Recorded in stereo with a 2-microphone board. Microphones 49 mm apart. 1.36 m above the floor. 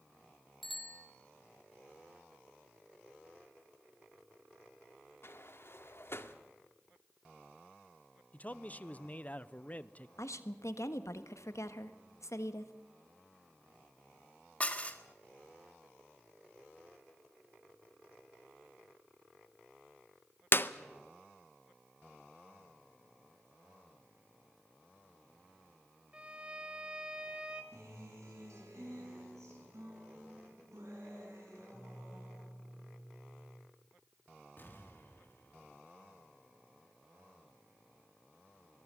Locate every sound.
0.6 s a bicycle bell: 5° left (ahead or behind), 3.5 m
5.2 s a sliding door: 50° left (ahead or behind), 1.3 m
8.3 s a man speaking: 30° left (ahead or behind), 0.7 m
10.2 s a woman speaking: 75° left (ahead or behind), 1.4 m
14.6 s dishes clattering: 25° left (ahead or behind), 1.5 m
20.5 s a clap: 45° left (ahead or behind), 0.7 m
26.1 s a violin: 20° right (ahead or behind), 2.5 m
27.7 s a guitar: 80° right, 8 m
34.6 s an explosion: 40° left (ahead or behind), 3 m